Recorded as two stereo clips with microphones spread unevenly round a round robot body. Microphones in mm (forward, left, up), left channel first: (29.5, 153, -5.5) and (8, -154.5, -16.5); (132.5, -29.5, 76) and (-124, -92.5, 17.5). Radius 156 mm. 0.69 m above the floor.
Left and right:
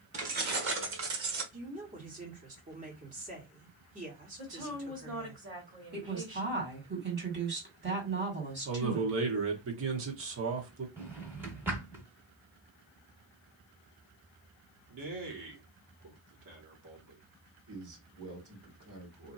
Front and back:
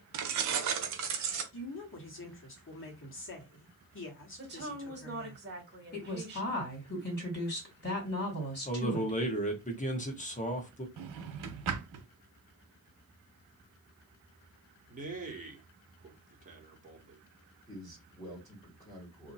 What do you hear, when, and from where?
0.1 s keys jangling: 165° right, 0.7 m; by 1.4 s 140° right, 1.3 m
1.5 s a woman speaking: 30° right, 1.4 m
4.4 s a woman speaking: 140° right, 1.5 m
5.9 s a woman speaking: 40° right, 1.8 m
8.7 s a man speaking: 55° right, 1.0 m
11.0 s a drawer: straight behind, 0.8 m
14.9 s a man speaking: 115° right, 1.3 m
17.7 s a man speaking: 60° right, 1.7 m